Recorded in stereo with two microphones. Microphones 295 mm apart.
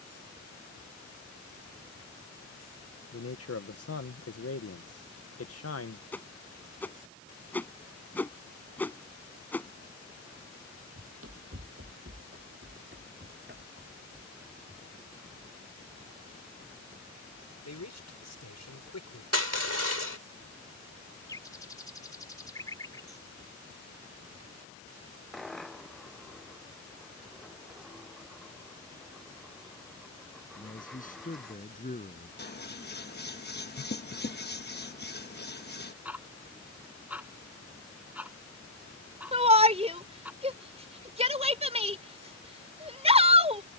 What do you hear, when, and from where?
3.1 s a man speaking: 55° left (ahead or behind)
6.1 s a whoosh: 5° left (ahead or behind)
11.0 s running footsteps: 55° right (ahead or behind); by 17.5 s 25° right (ahead or behind)
17.6 s a man speaking: 65° left (ahead or behind)
19.3 s crushing: 55° right (ahead or behind)
21.3 s a bird: 10° left (ahead or behind)
25.3 s a dropped coin: centre (ahead or behind)
30.6 s a man speaking: 25° left (ahead or behind)
32.4 s scissors: 35° left (ahead or behind)
36.0 s ticking: 5° right (ahead or behind)
39.3 s a shout: 20° right (ahead or behind)